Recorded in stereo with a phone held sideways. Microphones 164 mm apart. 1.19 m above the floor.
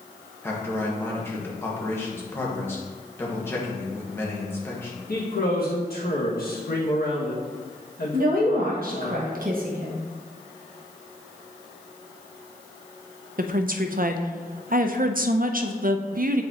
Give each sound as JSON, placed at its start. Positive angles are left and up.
{"t": 0.4, "sound": "a man speaking", "side_deg": 15, "distance_m": 1.4}
{"t": 5.1, "sound": "a man speaking", "side_deg": 65, "distance_m": 1.7}
{"t": 8.1, "sound": "a woman speaking", "side_deg": -60, "distance_m": 1.5}
{"t": 13.4, "sound": "a woman speaking", "side_deg": -60, "distance_m": 0.5}